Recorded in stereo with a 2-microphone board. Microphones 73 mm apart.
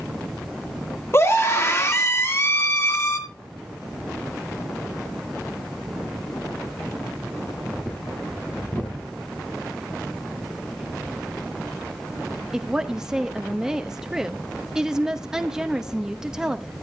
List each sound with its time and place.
1.1 s a scream: 35° left (ahead or behind), 1.7 m
7.4 s breathing: 20° left (ahead or behind), 2 m
12.5 s a woman speaking: 5° right (ahead or behind), 0.8 m